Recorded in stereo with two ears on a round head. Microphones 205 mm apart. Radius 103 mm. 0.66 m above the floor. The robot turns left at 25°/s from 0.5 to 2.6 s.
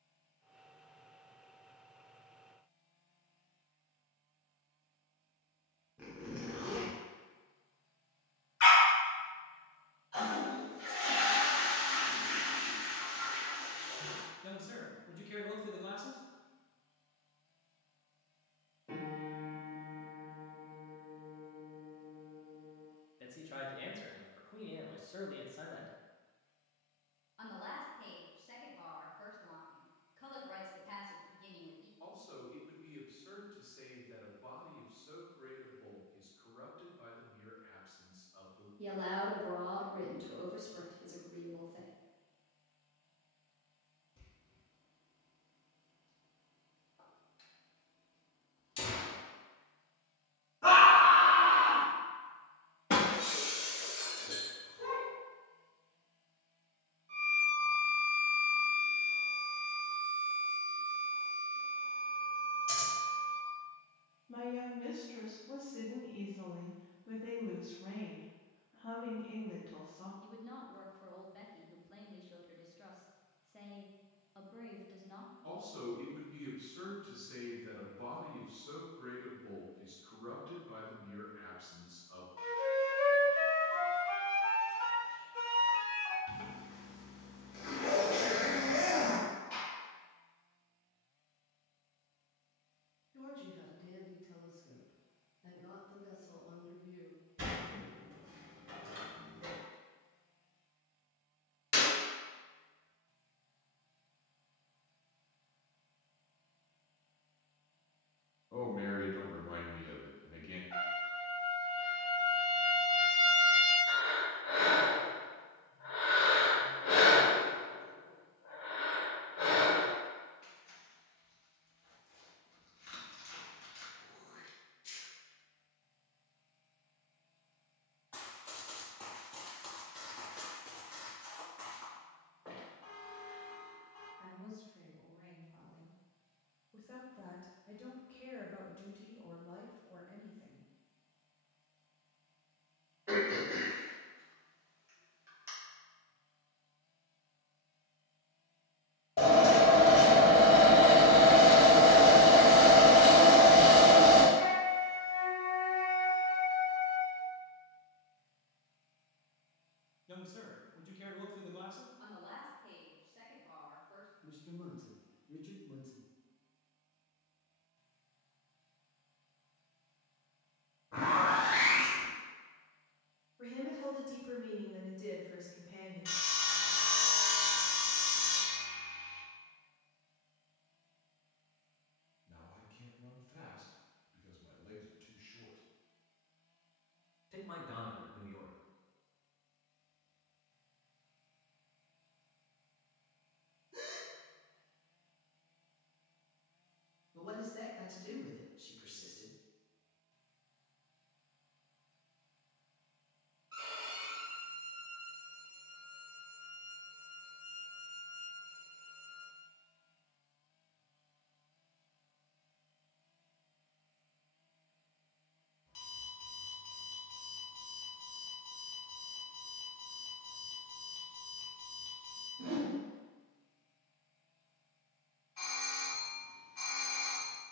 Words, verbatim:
Young sir, would you care to look through the glasses? Betsy tried to answer him, but Queen Anne was surly and silent. On the last page, second bar, first line, Kullak writes the passage beginning with E. Also, it would be absurd to say that a body of so great a bulk is corrupted by the mere absence of the... He allowed a broad grin to overspread his agreeable face. My young mistress was sitting easily, with a loose rein, humming a little song. He would not work for old Becky, who plainly showed her distrust. Say, a brave does not... Also, it would be absurd to say that a body of so great a bulk is corrupted by the mere absence of... Georgie had a dandy telescope, and got the vessel under view. Oh, Mary, don't remind me of it. And again... I was afraid it will rain, Polly. Without that, I don't care about duty or life or anything. Young sir, would you care to look through the glasses? On the last page, second bar, first... Mister Munson, Richard Munson. For him it held a deeper meaning than it did for his companion. Now I can't run fast, because my legs are too short. Take Mike Donovan of New York. But what has that got to do with it? She persisted.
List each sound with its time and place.
6.0 s a zipper: 5° right (ahead or behind), 0.6 m
8.6 s a dog barking: 55° left (ahead or behind), 0.7 m
10.1 s a toilet flushing: 40° right (ahead or behind), 1.6 m
14.4 s a man speaking: 40° left (ahead or behind), 0.8 m
18.9 s a piano: 15° left (ahead or behind), 1.5 m
23.2 s a man speaking: 30° left (ahead or behind), 0.5 m
27.4 s a woman speaking: 35° left (ahead or behind), 0.9 m
32.0 s a man speaking: 45° left (ahead or behind), 1.3 m
38.8 s a woman speaking: 30° right (ahead or behind), 0.8 m
44.2 s a door slam: 25° left (ahead or behind), 0.7 m
50.6 s a scream: 15° left (ahead or behind), 1.7 m
52.9 s breaking glass: 45° left (ahead or behind), 1.3 m
57.1 s a violin: 30° right (ahead or behind), 0.5 m
62.7 s scissors: 40° left (ahead or behind), 1.5 m
64.3 s a woman speaking: 25° left (ahead or behind), 0.5 m
70.2 s a woman speaking: centre (ahead or behind), 0.5 m
75.4 s a man speaking: 55° right (ahead or behind), 1.0 m
82.4 s a flute: 35° left (ahead or behind), 1.2 m
86.3 s a zipper: 45° left (ahead or behind), 0.8 m
89.5 s a gunshot: 5° left (ahead or behind), 2.0 m
93.1 s a woman speaking: 40° left (ahead or behind), 1.3 m
97.4 s a sliding door: 55° right (ahead or behind), 1.3 m
101.7 s a clap: 60° left (ahead or behind), 1.9 m
108.5 s a man speaking: 15° left (ahead or behind), 0.5 m
110.7 s a trumpet: 25° left (ahead or behind), 1.2 m
113.9 s breathing: 65° left (ahead or behind), 0.6 m
120.4 s tearing paper: 45° left (ahead or behind), 1.4 m
124.0 s throat clearing: 65° left (ahead or behind), 0.7 m
128.1 s running footsteps: 10° left (ahead or behind), 0.9 m; by 132.7 s 5° right (ahead or behind), 2 m
132.8 s a buzzer: 30° left (ahead or behind), 1.2 m
134.2 s a woman speaking: 15° left (ahead or behind), 1.1 m
136.7 s a woman speaking: 10° left (ahead or behind), 0.7 m
143.1 s throat clearing: 10° right (ahead or behind), 1.0 m
149.2 s a drill: 25° left (ahead or behind), 1.2 m
154.3 s a flute: 20° left (ahead or behind), 0.6 m
160.1 s a man speaking: 20° left (ahead or behind), 0.5 m
162.0 s a woman speaking: 20° right (ahead or behind), 1.5 m
164.2 s a man speaking: 20° left (ahead or behind), 0.9 m
170.9 s a zipper: 65° left (ahead or behind), 2.0 m
173.4 s a woman speaking: 35° left (ahead or behind), 1.0 m
176.1 s sawing: 65° left (ahead or behind), 0.6 m
182.3 s a man speaking: 35° left (ahead or behind), 1.0 m
187.3 s a man speaking: 40° left (ahead or behind), 1.1 m
193.7 s a gasp: 25° right (ahead or behind), 0.7 m
197.1 s a man speaking: 40° left (ahead or behind), 1.5 m
203.5 s a violin: 20° right (ahead or behind), 0.6 m
215.7 s an alarm clock: 80° left, 1.0 m
222.4 s a whoosh: 45° right (ahead or behind), 0.5 m
225.4 s a doorbell: 25° left (ahead or behind), 1.6 m